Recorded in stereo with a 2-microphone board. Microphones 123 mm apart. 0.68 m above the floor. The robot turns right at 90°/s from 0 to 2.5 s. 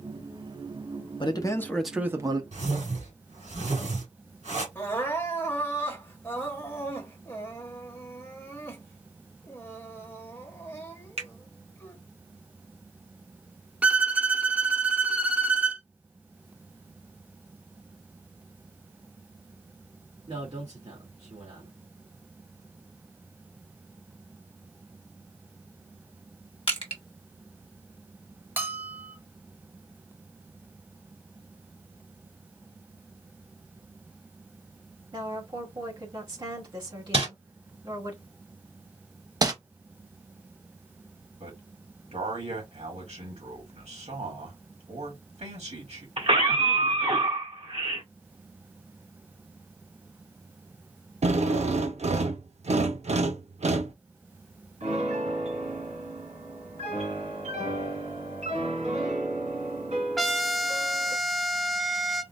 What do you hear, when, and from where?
1.2 s a man speaking: 120° left, 0.7 m; by 2.4 s 130° right, 0.7 m
2.5 s a whoosh: 75° right (ahead or behind), 2 m
4.8 s crying: 20° left (ahead or behind), 1.3 m
11.2 s a finger snap: 55° right (ahead or behind), 1.8 m
13.8 s a violin: 10° right (ahead or behind), 0.6 m
20.3 s a man speaking: 50° right (ahead or behind), 1.5 m
26.7 s crushing: 50° left (ahead or behind), 1.3 m
28.6 s a bell: 15° right (ahead or behind), 0.6 m
35.1 s a woman speaking: 40° right (ahead or behind), 1.7 m
37.1 s crumpling: 55° right (ahead or behind), 2.5 m
39.4 s crumpling: 30° right (ahead or behind), 0.7 m
41.4 s a man speaking: 65° right (ahead or behind), 2 m
46.2 s a scream: 55° right (ahead or behind), 1.4 m
51.2 s a drill: 65° right (ahead or behind), 0.5 m
54.8 s a piano: 75° right (ahead or behind), 1.9 m
60.2 s a trumpet: centre (ahead or behind), 0.6 m